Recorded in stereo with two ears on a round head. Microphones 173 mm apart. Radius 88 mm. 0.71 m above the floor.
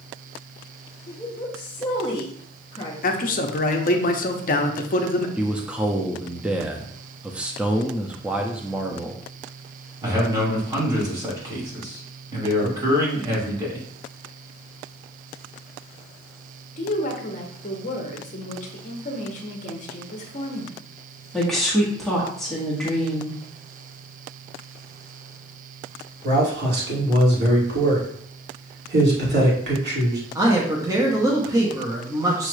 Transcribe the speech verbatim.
You look silly, cried. After supper, I laid myself down at the foot of the... He was cold and dead, of stone as white as marble. I have known of hundreds of such cases, and they are occurring every day. Do you recollect the words in which the information against you was formulated? Like sweet thoughts in a dream. Ralph Huskin was very poor. His pathetic pictures. I have prepared a little paper, much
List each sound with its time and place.
1.1 s a woman speaking: 25° left (ahead or behind), 0.7 m
3.0 s a man speaking: 45° left (ahead or behind), 0.6 m
5.4 s a man speaking: 5° right (ahead or behind), 0.5 m
10.0 s a man speaking: 20° right (ahead or behind), 2.5 m
16.8 s a woman speaking: 45° left (ahead or behind), 1.0 m
21.3 s a woman speaking: centre (ahead or behind), 1.3 m
26.2 s a man speaking: 60° right (ahead or behind), 2 m
30.4 s a man speaking: 20° right (ahead or behind), 0.9 m